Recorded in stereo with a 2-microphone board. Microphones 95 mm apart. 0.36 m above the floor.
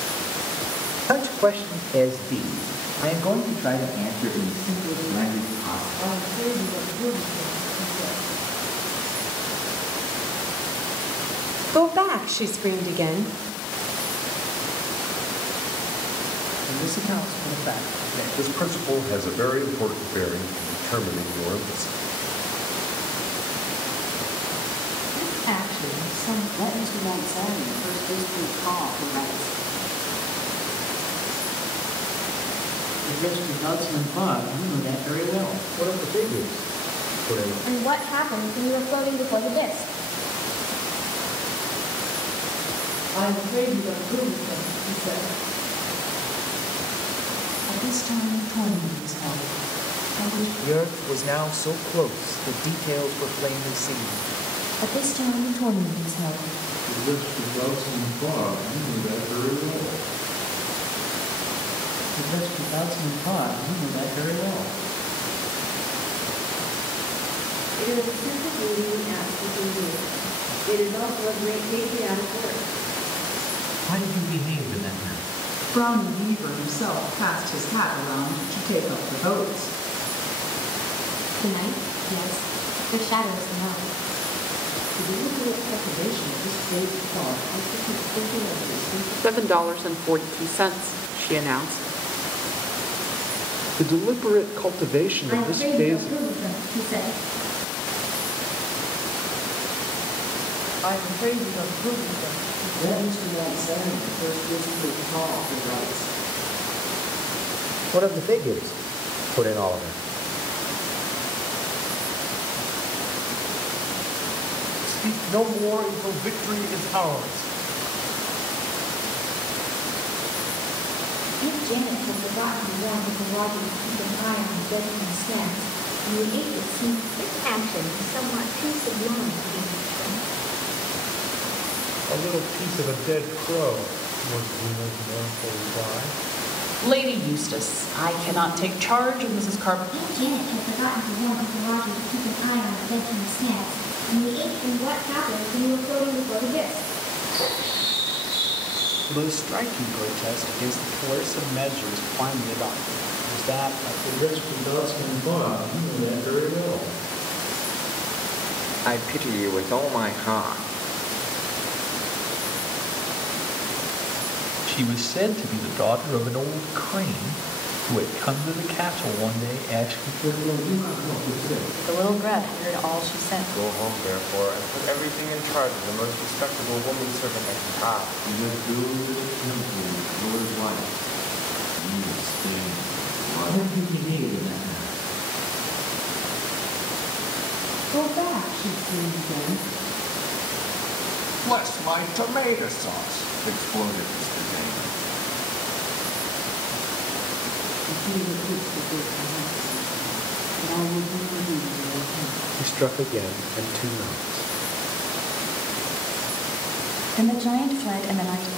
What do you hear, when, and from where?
1.1 s a man speaking: 35° right (ahead or behind), 1.1 m; by 6.2 s 30° left (ahead or behind), 3.5 m
6.0 s a woman speaking: 15° right (ahead or behind), 7 m
11.7 s a woman speaking: 35° right (ahead or behind), 1.0 m
16.7 s a man speaking: 55° left (ahead or behind), 2.5 m
18.4 s a man speaking: 35° left (ahead or behind), 1.8 m
25.1 s a woman speaking: 55° left (ahead or behind), 3 m
26.6 s a woman speaking: 50° left (ahead or behind), 3 m
33.1 s a man speaking: 20° left (ahead or behind), 3.5 m
35.8 s a man speaking: 10° left (ahead or behind), 1.5 m
37.6 s a woman speaking: 60° left (ahead or behind), 2.5 m
43.1 s a woman speaking: 25° left (ahead or behind), 8 m
47.7 s a woman speaking: 45° left (ahead or behind), 3.5 m
50.6 s a man speaking: 35° left (ahead or behind), 1.1 m
54.8 s a woman speaking: 55° left (ahead or behind), 2 m
56.9 s a man speaking: 55° left (ahead or behind), 5 m
62.2 s a man speaking: 55° left (ahead or behind), 2.5 m
67.8 s a woman speaking: 15° left (ahead or behind), 5 m
73.9 s a man speaking: 15° left (ahead or behind), 3 m
75.7 s a woman speaking: 45° left (ahead or behind), 4.5 m
81.4 s a woman speaking: 50° left (ahead or behind), 2.5 m
85.0 s a man speaking: 55° left (ahead or behind), 6 m
89.2 s a woman speaking: 20° right (ahead or behind), 0.8 m
93.8 s a man speaking: 20° right (ahead or behind), 0.9 m
95.3 s a woman speaking: 15° right (ahead or behind), 5.5 m
100.8 s a woman speaking: 25° left (ahead or behind), 1.9 m
102.8 s a woman speaking: 45° left (ahead or behind), 6.5 m
107.9 s a man speaking: 30° right (ahead or behind), 1.0 m
114.9 s a man speaking: 20° right (ahead or behind), 1.4 m
121.4 s a woman speaking: 75° left (ahead or behind), 5 m
127.2 s a woman speaking: 10° left (ahead or behind), 1.7 m
132.1 s a man speaking: 10° left (ahead or behind), 1.7 m
136.8 s a woman speaking: centre (ahead or behind), 2 m
139.9 s a woman speaking: 70° left (ahead or behind), 5.5 m
144.6 s a woman speaking: 20° right (ahead or behind), 3.5 m
147.3 s cutlery clinking: 45° left (ahead or behind), 9.5 m
149.1 s a man speaking: 10° right (ahead or behind), 1.3 m
154.0 s a man speaking: 70° left (ahead or behind), 5.5 m
158.8 s a man speaking: 15° left (ahead or behind), 1.1 m
164.7 s a man speaking: 5° right (ahead or behind), 1.5 m
170.2 s a man speaking: 40° left (ahead or behind), 5 m
171.8 s a woman speaking: 15° left (ahead or behind), 1.5 m
173.5 s a man speaking: 35° left (ahead or behind), 1.6 m
178.2 s a man speaking: 65° left (ahead or behind), 3.5 m
183.5 s a man speaking: 75° left (ahead or behind), 6.5 m
187.9 s a woman speaking: 60° left (ahead or behind), 2 m
191.4 s a man speaking: 50° left (ahead or behind), 2 m
197.9 s a woman speaking: 50° left (ahead or behind), 3 m
202.6 s a man speaking: 15° right (ahead or behind), 1.0 m
207.2 s a woman speaking: 5° left (ahead or behind), 2.5 m